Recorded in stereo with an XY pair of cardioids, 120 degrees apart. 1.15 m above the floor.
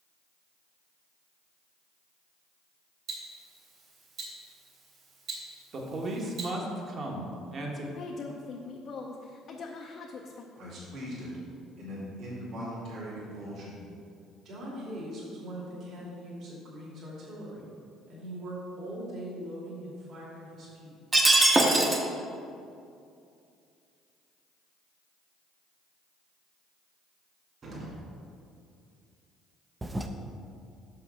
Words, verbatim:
The police must come and to I don't think we both. I don't know how to express. I squeezed it in an involuntary convulsion. John Hayes was one of the cannoneers of Greene's artillery, and he worked all day loading and firing his people.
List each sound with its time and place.
3.1 s ticking: 50° right, 3 m
5.7 s a man speaking: 40° right, 1.5 m
8.0 s a woman speaking: 50° left, 0.7 m
10.6 s a man speaking: 55° right, 2.5 m
14.4 s a woman speaking: 50° right, 2.5 m
21.1 s breaking glass: 20° right, 1.0 m
27.6 s an explosion: 40° right, 2.5 m
29.8 s a toilet flushing: 15° right, 0.6 m